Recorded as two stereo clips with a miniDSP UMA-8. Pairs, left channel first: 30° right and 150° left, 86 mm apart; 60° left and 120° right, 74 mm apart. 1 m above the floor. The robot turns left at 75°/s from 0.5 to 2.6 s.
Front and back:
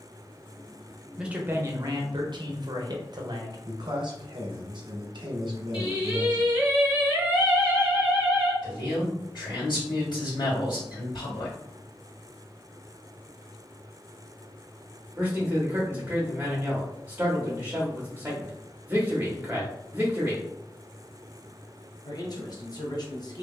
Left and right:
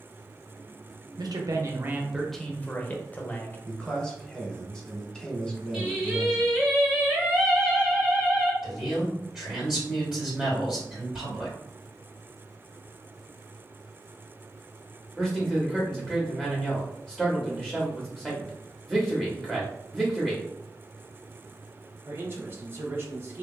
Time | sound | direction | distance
1.2 | a man speaking | 130° right | 0.6 m
3.6 | a man speaking | 140° left | 0.8 m
5.7 | singing | 45° right | 1.6 m
8.6 | a man speaking | 45° right | 1.9 m
15.2 | a man speaking | 130° left | 0.8 m
22.1 | a man speaking | 65° right | 0.9 m